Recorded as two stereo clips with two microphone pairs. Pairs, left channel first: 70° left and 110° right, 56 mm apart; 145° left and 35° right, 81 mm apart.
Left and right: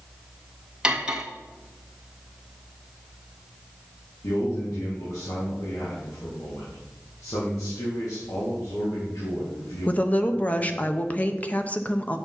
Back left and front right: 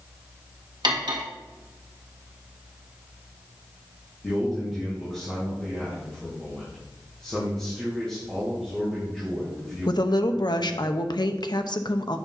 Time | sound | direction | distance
0.8 | cutlery clinking | 35° right | 1.6 m
4.2 | a man speaking | 60° left | 2.5 m
9.9 | a woman speaking | 130° left | 0.8 m